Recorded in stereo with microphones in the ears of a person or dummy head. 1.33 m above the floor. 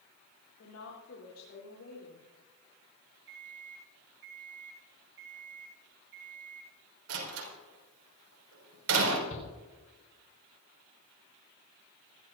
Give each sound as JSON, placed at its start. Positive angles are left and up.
{"t": 0.6, "sound": "a woman speaking", "side_deg": 85, "distance_m": 3.5}
{"t": 3.3, "sound": "an alarm clock", "side_deg": -60, "distance_m": 8.5}
{"t": 7.1, "sound": "a door slam", "side_deg": -80, "distance_m": 5.5}
{"t": 9.3, "sound": "a shout", "side_deg": 35, "distance_m": 4.0}